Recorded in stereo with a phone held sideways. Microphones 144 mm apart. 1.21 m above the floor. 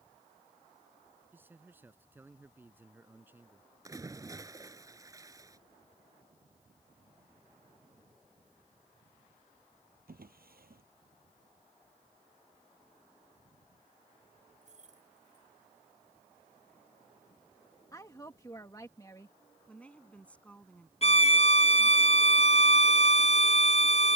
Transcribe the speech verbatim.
He set herself to telling her beads in her own chamber. I hope you are right, Mary. When they have been scalding and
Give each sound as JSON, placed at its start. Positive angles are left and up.
{"t": 1.3, "sound": "a man speaking", "side_deg": -15}
{"t": 3.9, "sound": "a splash", "side_deg": -20}
{"t": 10.1, "sound": "a drawer", "side_deg": -75}
{"t": 14.6, "sound": "keys jangling", "side_deg": -55}
{"t": 17.9, "sound": "a woman speaking", "side_deg": 20}
{"t": 19.7, "sound": "a woman speaking", "side_deg": 10}
{"t": 21.0, "sound": "a violin", "side_deg": 40}